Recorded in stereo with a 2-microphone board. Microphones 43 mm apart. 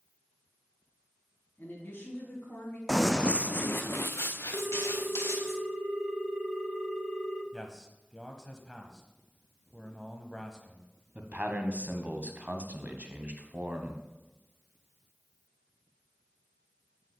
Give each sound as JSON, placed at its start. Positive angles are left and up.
{"t": 1.6, "sound": "a woman speaking", "side_deg": 50, "distance_m": 1.9}
{"t": 2.9, "sound": "running footsteps", "side_deg": -10, "distance_m": 0.6}
{"t": 4.5, "sound": "a ringtone", "side_deg": 5, "distance_m": 2.5}
{"t": 7.5, "sound": "a man speaking", "side_deg": 10, "distance_m": 1.0}
{"t": 11.2, "sound": "a man speaking", "side_deg": -35, "distance_m": 1.1}